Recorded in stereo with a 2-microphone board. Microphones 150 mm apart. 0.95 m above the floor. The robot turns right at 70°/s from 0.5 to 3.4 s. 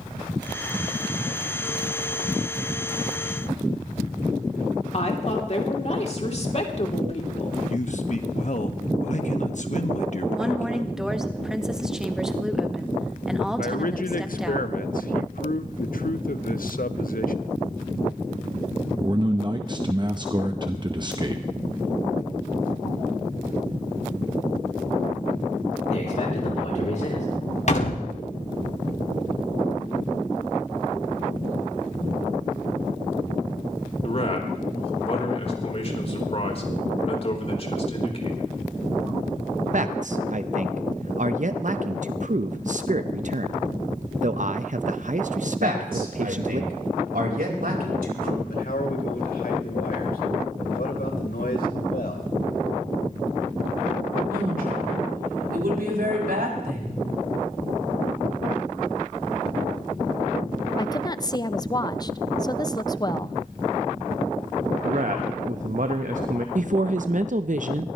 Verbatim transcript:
I thought they were nice, respectable people. You speak well. I cannot swim, my dear. One morning, the doors of the princess's chambers flew open, and all ten of them stepped out. By rigid experiments, he proved the truth of this supposition. There were no knights to mask our attempted escape. They expected the boy to resist. The rat, with a muttering exclamation of surprise, bent over the chest indicated. Facts, I think, are yet lacking to prove spirit return. Though I have the highest respect Facts, for patient living, are yet lacking to prove. But how are we going to hide the wires? What about the noise of the bell? No, John. It would be a very bad thing. I could not see I was watched, so this looks well. The rat, with a muttering exclamation. Before his mental vision,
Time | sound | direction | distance
4.9 | a woman speaking | 45° left (ahead or behind) | 3 m
7.7 | a man speaking | 55° left (ahead or behind) | 1.4 m
10.4 | a woman speaking | 5° right (ahead or behind) | 1.4 m
13.6 | a man speaking | 70° left (ahead or behind) | 0.9 m
19.0 | a man speaking | 30° right (ahead or behind) | 0.8 m
25.9 | a man speaking | 50° left (ahead or behind) | 3.5 m
27.7 | a door slam | 50° left (ahead or behind) | 1.9 m
34.0 | a man speaking | 45° left (ahead or behind) | 3.5 m
39.7 | a man speaking | 55° right (ahead or behind) | 0.6 m
45.6 | a man speaking | 75° right (ahead or behind) | 4.5 m
48.5 | a man speaking | 80° left | 3.5 m
54.3 | a woman speaking | 80° right | 6.5 m
60.8 | a woman speaking | 25° left (ahead or behind) | 0.6 m
64.8 | a man speaking | 60° right (ahead or behind) | 1.2 m
66.5 | a woman speaking | 60° right (ahead or behind) | 0.7 m